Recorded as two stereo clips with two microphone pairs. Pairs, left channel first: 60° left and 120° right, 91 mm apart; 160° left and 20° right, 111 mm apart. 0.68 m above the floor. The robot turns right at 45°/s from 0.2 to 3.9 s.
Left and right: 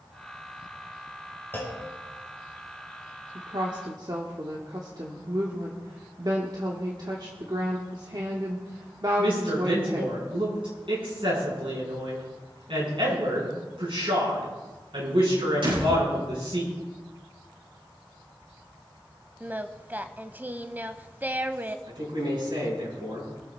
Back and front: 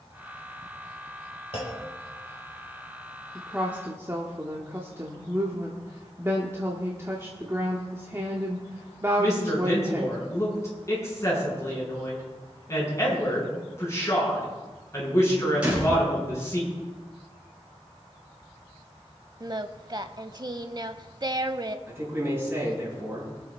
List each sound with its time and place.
1.5 s a clunk: 125° left, 3.5 m; by 1.9 s 145° left, 3.5 m
3.4 s a woman speaking: 110° right, 1.3 m; by 10.2 s 85° right, 1.3 m
9.2 s a woman speaking: 135° right, 6 m
15.6 s a door slam: 100° right, 7 m
19.4 s singing: 55° right, 0.7 m
21.9 s a man speaking: 90° right, 6 m